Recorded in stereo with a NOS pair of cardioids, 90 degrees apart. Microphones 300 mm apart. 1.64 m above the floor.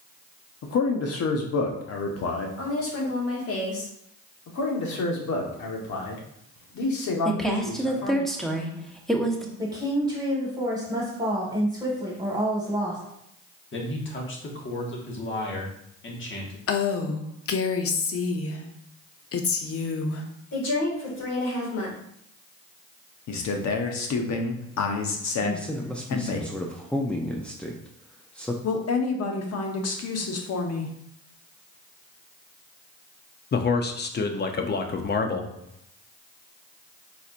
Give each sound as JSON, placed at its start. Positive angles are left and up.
{"t": 0.6, "sound": "a man speaking", "azimuth_deg": 55, "distance_m": 0.8}
{"t": 2.6, "sound": "a woman speaking", "azimuth_deg": 50, "distance_m": 1.8}
{"t": 4.5, "sound": "a man speaking", "azimuth_deg": 70, "distance_m": 1.4}
{"t": 7.2, "sound": "a woman speaking", "azimuth_deg": 0, "distance_m": 1.1}
{"t": 9.6, "sound": "a woman speaking", "azimuth_deg": -15, "distance_m": 1.6}
{"t": 13.7, "sound": "a man speaking", "azimuth_deg": 40, "distance_m": 1.5}
{"t": 16.7, "sound": "a woman speaking", "azimuth_deg": 50, "distance_m": 0.8}
{"t": 20.5, "sound": "a woman speaking", "azimuth_deg": 60, "distance_m": 2.0}
{"t": 23.3, "sound": "a man speaking", "azimuth_deg": 65, "distance_m": 1.0}
{"t": 25.4, "sound": "a man speaking", "azimuth_deg": 5, "distance_m": 0.5}
{"t": 28.6, "sound": "a woman speaking", "azimuth_deg": 55, "distance_m": 1.0}
{"t": 33.5, "sound": "a man speaking", "azimuth_deg": 35, "distance_m": 0.7}